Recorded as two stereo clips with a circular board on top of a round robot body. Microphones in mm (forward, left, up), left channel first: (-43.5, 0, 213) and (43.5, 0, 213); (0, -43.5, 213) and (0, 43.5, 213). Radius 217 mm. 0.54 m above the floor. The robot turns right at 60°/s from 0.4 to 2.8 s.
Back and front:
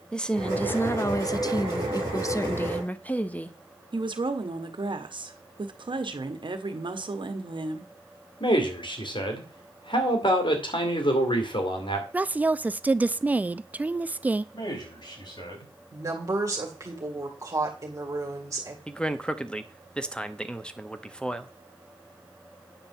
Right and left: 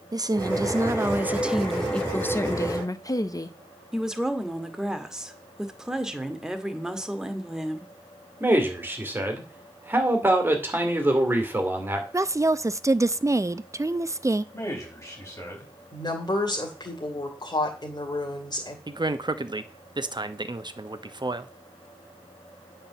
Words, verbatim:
This end is not always attained with equal certainty and rapidity. He was rolling on the grass, with pleasure in every muscle and limb. Major, she said, how about a tiny little refill on that? Graciosa stood dismayed during this game. Major, she said. Numbers of people were caught in the ruins and... He grinned crookedly. This time the Englishman would be foiled.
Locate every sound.
0.1 s a woman speaking: 100° left, 1.1 m; by 3.6 s 115° right, 1.1 m
3.9 s a woman speaking: 10° left, 1.5 m
8.4 s a man speaking: 155° left, 2.5 m
12.1 s a woman speaking: 60° left, 0.7 m
14.5 s a man speaking: 150° right, 4 m
15.9 s a woman speaking: 50° right, 2 m
18.9 s a man speaking: 100° left, 1.1 m